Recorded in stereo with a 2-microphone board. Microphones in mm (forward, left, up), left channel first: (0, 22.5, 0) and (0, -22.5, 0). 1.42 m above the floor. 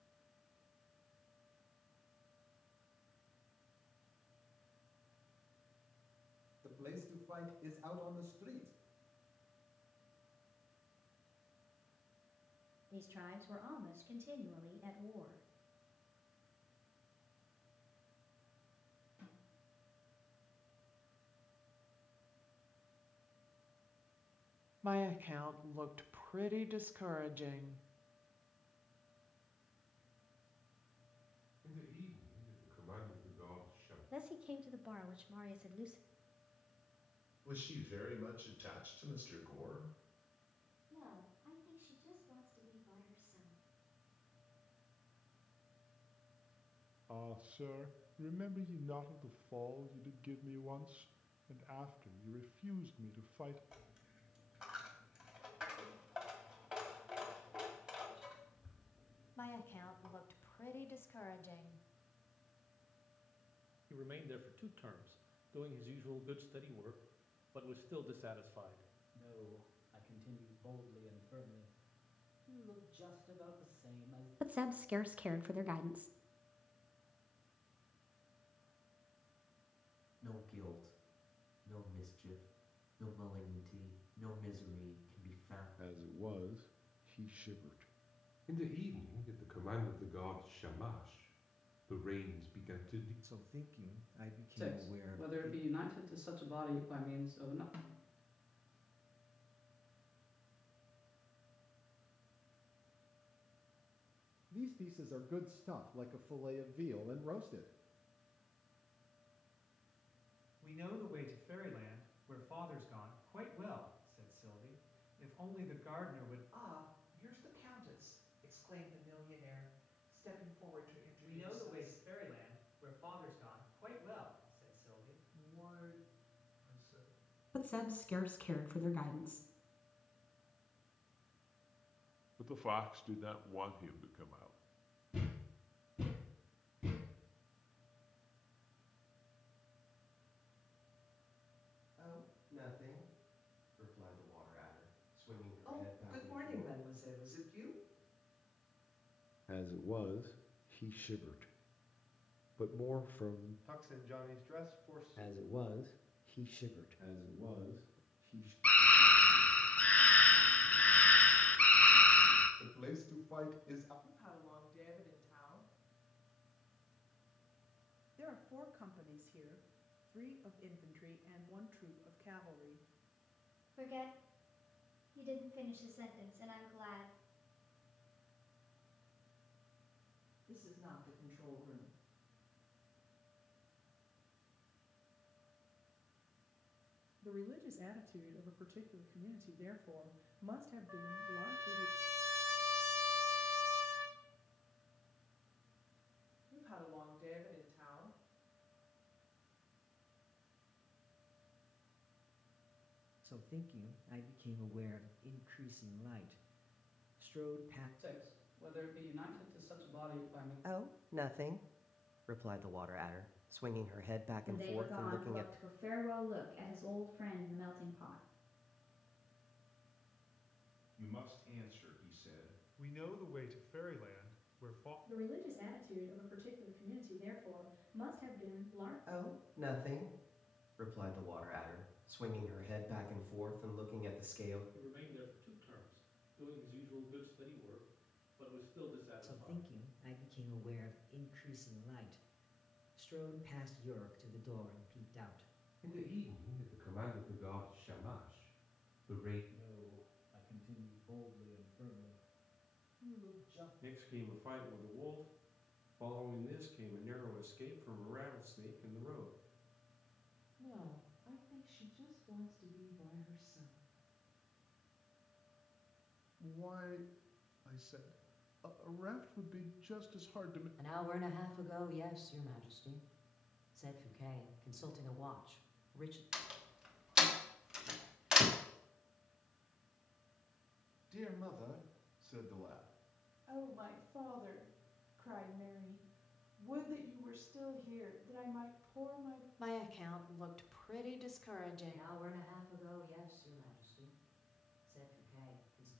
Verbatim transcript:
The place to fight is out on the street. These tribes were almost continually at war. My account looked pretty discouraging. In the evening, the commander of the guard shouted. Leslie came to the bar which Marius had loosened. Was she very much attached to Mister Gore? No, I think she just wants to be by herself. Ah, sir, remember ye not of the fall you did give me once, and after you refused me to fight? My account looked pretty discouraging. He remained there for two terms, doing his usual good steady work, but was still dissatisfied. No, I continued boldly and firmly. You look just about the same as... But Zeb scarce cared for their guidance. No guilt, no mischief, no malignity, no misery can be found. As it was, he shivered. In the evening, at the command of the guard Shamash, the rains began to... De- so thinking, I became Six, aware... Whether it be united to such a body by means of an... These pieces are good stuff, like a fillet of veal, and roasted. We know the way to Fairyland, where Father's gone, quite well, said Sylvie. If only the gardener would... Ah, here's the Countess, exclaimed the millionaire, stepping forward to introduce us. We know the way to Fairyland, where Father's gone, quite well, said Sylvie. What? I said. But Zeb scarce cared for their guidance. But the fox did not want him to come out. Oh, nothing, replied the water adder, swinging her oh, head back. Good morning, mademoiselle. Is it you? As it was, he shivered. But more from... Tucks in Johnny's dress for... As it was, he shivered. As it was, he shivered. The place to fight is out. You've had a long day of it in town. There are four companies here, three of infantry and one troop of cavalry. Forget? You didn't finish the sentence, and I'm glad. This is not the control room. The religious attitude of a particular community, therefore, must have been largely... You've had a long day of it in town. So thinking, I became aware of increasing light. Strode past... Six, whether it be united to such a body by me... Oh, nothing, replied the water adder, swinging her head back and, and forth and looking at... her farewell look at his old friend in the melting pot. You must answer, he said. We know the way to Fairyland, where fa- The religious attitude of a particular community, therefore, must have been large. Oh, nothing, replied the water adder, swinging her head back and forth and looking at the scale. He remained there for two terms, doing his usual good steady work, but was still dissatisfied. So thinking, I became aware of increasing light. Strode past Yorick to the door and peeped out. In the evening, at the command of the guard Shamash, the rain... No, I continued boldly and firmly. You look just... Next came a fight with a wolf. Following this came a narrow escape from a rattlesnake in the road. No, I think she just wants to be by herself. Why, I said, a, a raft would be just as hard to... An hour and a half ago, yes, Your Majesty, said Fouquet, consulting a watch. Richard... Dear mother, said the lad. Oh, my father, cried Mary. Would that you were still here, that I might pour my... My account looked pretty discouraging. An hour and a half ago, yes, Your Majesty, said Fouquet.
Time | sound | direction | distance
6.6 | a man speaking | 80° right | 2 m
12.9 | a woman speaking | 70° right (ahead or behind) | 1.5 m
19.2 | a snare drum | 45° right (ahead or behind) | 5 m
24.8 | a woman speaking | 40° right (ahead or behind) | 0.5 m
31.6 | a man speaking | 60° right (ahead or behind) | 3.5 m
34.1 | a woman speaking | 20° right (ahead or behind) | 0.9 m
37.5 | a man speaking | 45° right (ahead or behind) | 4.5 m
40.9 | a woman speaking | 55° right (ahead or behind) | 4.5 m
47.1 | a man speaking | 30° right (ahead or behind) | 0.6 m
53.7 | a dropped coin | 15° right (ahead or behind) | 1.7 m
59.4 | a woman speaking | 55° left (ahead or behind) | 0.8 m
63.9 | a man speaking | 50° right (ahead or behind) | 0.9 m
69.1 | a man speaking | 35° right (ahead or behind) | 2 m
74.4 | a woman speaking | 30° right (ahead or behind) | 0.5 m
80.2 | a man speaking | 5° left (ahead or behind) | 3 m
85.8 | a man speaking | 30° right (ahead or behind) | 0.6 m
88.5 | a man speaking | 10° left (ahead or behind) | 1.0 m
93.2 | a man speaking | 85° right | 0.8 m
94.6 | a man speaking | 30° right (ahead or behind) | 3 m
97.7 | a snare drum | 40° right (ahead or behind) | 1.4 m
104.5 | a man speaking | 35° right (ahead or behind) | 0.6 m
110.6 | a man speaking | 45° right (ahead or behind) | 2 m
116.5 | a woman speaking | 75° right (ahead or behind) | 5 m
121.2 | a man speaking | 50° right (ahead or behind) | 5 m
125.3 | a man speaking | 75° right (ahead or behind) | 5.5 m
127.5 | a woman speaking | 35° left (ahead or behind) | 1.3 m
132.4 | a man speaking | 10° right (ahead or behind) | 0.7 m
135.1 | a thud | 25° right (ahead or behind) | 4 m
142.0 | a man speaking | 60° right (ahead or behind) | 3.5 m
145.7 | a woman speaking | 25° right (ahead or behind) | 5 m
149.5 | a man speaking | 45° left (ahead or behind) | 0.6 m
153.7 | a man speaking | 15° right (ahead or behind) | 1.5 m
155.2 | a man speaking | 25° left (ahead or behind) | 0.8 m
157.0 | a man speaking | 85° right | 2 m
158.6 | a scream | 35° left (ahead or behind) | 1.0 m
162.6 | a man speaking | centre (ahead or behind) | 2.5 m
164.0 | a woman speaking | 10° left (ahead or behind) | 2.5 m
168.2 | a woman speaking | 50° right (ahead or behind) | 1.3 m
173.8 | a woman speaking | 65° right (ahead or behind) | 2.5 m
180.5 | a woman speaking | 50° right (ahead or behind) | 3 m
187.2 | a woman speaking | 75° right (ahead or behind) | 1.2 m
190.9 | a trumpet | 80° right | 0.8 m
196.5 | a woman speaking | 35° right (ahead or behind) | 3 m
203.2 | a man speaking | 40° right (ahead or behind) | 0.6 m
208.0 | a man speaking | 50° right (ahead or behind) | 5 m
210.6 | a man speaking | 60° right (ahead or behind) | 0.5 m
214.5 | a woman speaking | 70° right (ahead or behind) | 2.5 m
221.0 | a man speaking | 50° right (ahead or behind) | 2.5 m
222.8 | a man speaking | 15° left (ahead or behind) | 1.0 m
225.1 | a woman speaking | 75° right (ahead or behind) | 4 m
229.1 | a man speaking | 45° right (ahead or behind) | 2.5 m
234.7 | a man speaking | 85° right | 5.5 m
239.2 | a man speaking | 5° left (ahead or behind) | 1.5 m
245.8 | a man speaking | 35° right (ahead or behind) | 2 m
249.5 | a man speaking | 45° right (ahead or behind) | 2.0 m
253.8 | a man speaking | 75° right (ahead or behind) | 2 m
260.6 | a woman speaking | 5° right (ahead or behind) | 1.6 m
266.4 | a man speaking | 15° right (ahead or behind) | 1.1 m
270.8 | a woman speaking | 5° right (ahead or behind) | 1.6 m
276.3 | a door slam | 15° right (ahead or behind) | 1.3 m
281.1 | a man speaking | 20° right (ahead or behind) | 1.6 m
283.5 | a woman speaking | 85° right | 2 m
289.6 | a woman speaking | 10° left (ahead or behind) | 1.0 m
291.9 | a woman speaking | 85° right | 4 m